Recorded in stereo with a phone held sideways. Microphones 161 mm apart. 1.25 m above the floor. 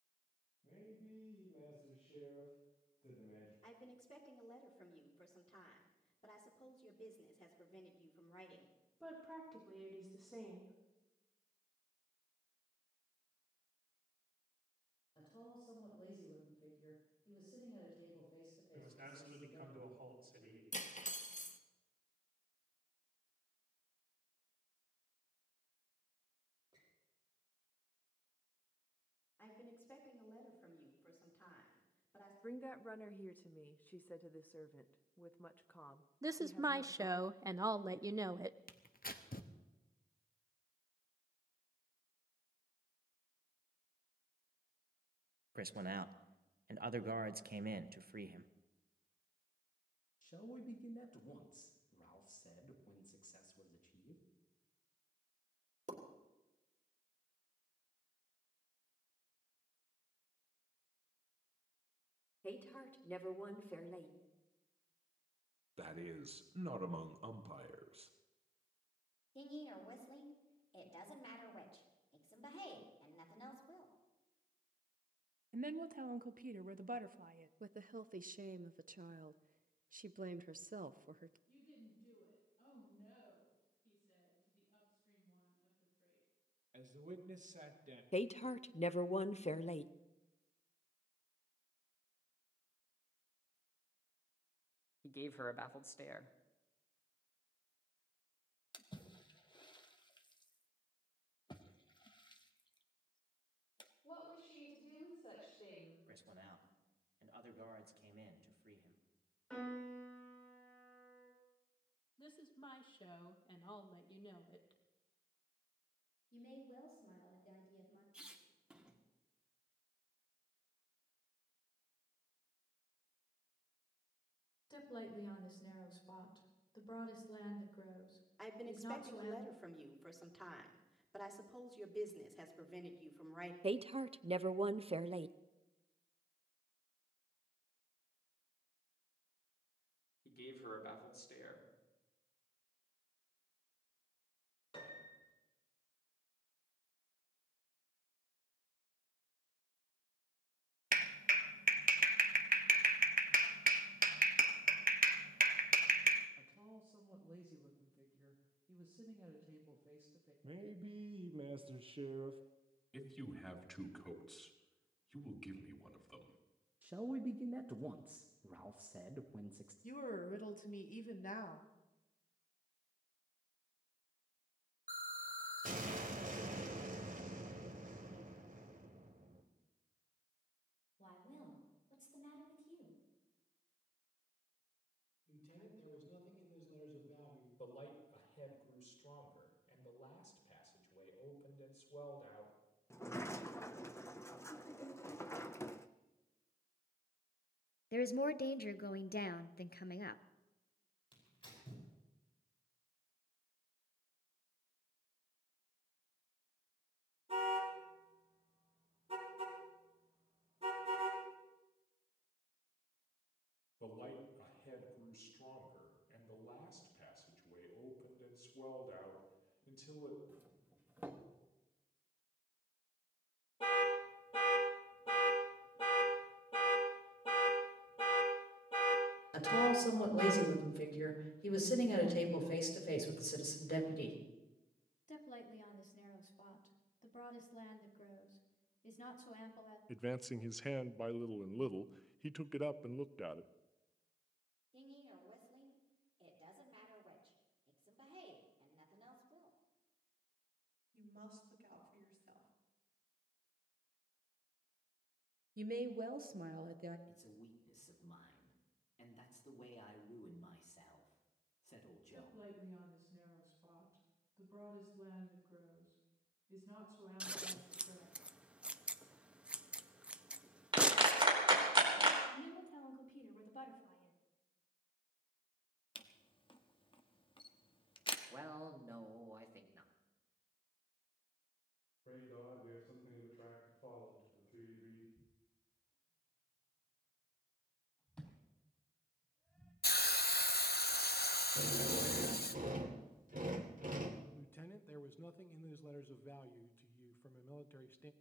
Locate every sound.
0.6 s a man speaking: 55° left (ahead or behind), 9.5 m
3.6 s a woman speaking: 40° left (ahead or behind), 2.5 m
9.0 s a woman speaking: centre (ahead or behind), 3 m
15.2 s a woman speaking: 35° left (ahead or behind), 5 m
18.7 s a man speaking: 70° right (ahead or behind), 8.5 m
20.7 s cutlery clinking: 50° left (ahead or behind), 0.9 m
26.7 s a squeak: 25° right (ahead or behind), 8.5 m
29.4 s a woman speaking: 15° left (ahead or behind), 4 m
32.4 s a woman speaking: 10° left (ahead or behind), 0.7 m
36.2 s a woman speaking: 20° right (ahead or behind), 0.5 m
38.7 s tearing paper: 65° left (ahead or behind), 0.9 m
45.5 s a man speaking: 70° right (ahead or behind), 0.7 m
50.2 s a man speaking: 55° left (ahead or behind), 2 m
55.9 s a pop: 50° right (ahead or behind), 3 m
62.4 s a woman speaking: 10° left (ahead or behind), 2.5 m
65.8 s a man speaking: 40° right (ahead or behind), 0.9 m
69.3 s a woman speaking: 35° left (ahead or behind), 4 m
75.5 s a woman speaking: 60° right (ahead or behind), 0.7 m
77.6 s a woman speaking: 55° right (ahead or behind), 0.5 m
81.5 s a woman speaking: 65° left (ahead or behind), 8 m
86.7 s a man speaking: 50° right (ahead or behind), 1.9 m
88.1 s a woman speaking: 45° left (ahead or behind), 0.6 m
95.0 s a man speaking: 15° left (ahead or behind), 0.8 m
98.7 s a splash: 30° left (ahead or behind), 1.0 m
104.0 s a woman speaking: 50° left (ahead or behind), 7 m
106.1 s a man speaking: 85° right, 2.5 m
109.5 s a piano: 5° left (ahead or behind), 7.5 m
112.2 s a woman speaking: 30° left (ahead or behind), 1.9 m
116.3 s a woman speaking: 65° left (ahead or behind), 4 m
118.1 s a squeak: 5° right (ahead or behind), 2 m
124.7 s a woman speaking: 30° left (ahead or behind), 4 m
128.4 s a woman speaking: centre (ahead or behind), 2.5 m
133.6 s a woman speaking: 40° right (ahead or behind), 0.5 m
140.2 s a man speaking: 80° left, 2.5 m
144.7 s a piano: 35° left (ahead or behind), 4.5 m
150.9 s a clap: 60° right (ahead or behind), 1.0 m
156.4 s a woman speaking: 15° right (ahead or behind), 2 m
160.4 s a man speaking: 35° right (ahead or behind), 0.9 m
162.9 s a man speaking: centre (ahead or behind), 3 m
166.8 s a man speaking: 10° right (ahead or behind), 0.9 m
169.8 s a woman speaking: 55° left (ahead or behind), 1.4 m
174.9 s an explosion: 55° right (ahead or behind), 1.6 m
181.0 s a woman speaking: 55° left (ahead or behind), 6.5 m
185.3 s a man speaking: 60° left (ahead or behind), 10 m
187.6 s a man speaking: 50° left (ahead or behind), 7 m
192.9 s a sliding door: 15° left (ahead or behind), 0.7 m
197.9 s a woman speaking: 75° left (ahead or behind), 0.6 m
201.1 s tearing paper: 30° left (ahead or behind), 5.5 m
207.3 s a car horn: 40° right (ahead or behind), 7 m
213.8 s a man speaking: 80° left, 7 m
220.3 s a doorbell: 10° right (ahead or behind), 1.3 m
223.6 s an alarm: 35° left (ahead or behind), 3.5 m
229.3 s a woman speaking: 80° left, 4 m
235.1 s a woman speaking: 50° left (ahead or behind), 2.5 m
239.9 s a man speaking: centre (ahead or behind), 0.5 m
244.7 s a woman speaking: 35° right (ahead or behind), 5 m
250.9 s a woman speaking: 80° right, 5.5 m
255.6 s a woman speaking: 65° right (ahead or behind), 1.1 m
257.1 s a man speaking: 45° left (ahead or behind), 2.5 m
262.1 s a woman speaking: 20° right (ahead or behind), 9.5 m
267.2 s scissors: 5° right (ahead or behind), 0.5 m
270.7 s a clap: 30° right (ahead or behind), 3.5 m
272.3 s a woman speaking: 55° left (ahead or behind), 4 m
275.9 s a camera shutter: 30° left (ahead or behind), 1.1 m
278.3 s a man speaking: 15° right (ahead or behind), 2 m
282.1 s a man speaking: 50° left (ahead or behind), 6.5 m
285.2 s a thud: 5° left (ahead or behind), 3.5 m
289.8 s a hiss: 80° left, 0.7 m
291.6 s a drill: 55° right (ahead or behind), 1.7 m
294.3 s a man speaking: 15° left (ahead or behind), 1.1 m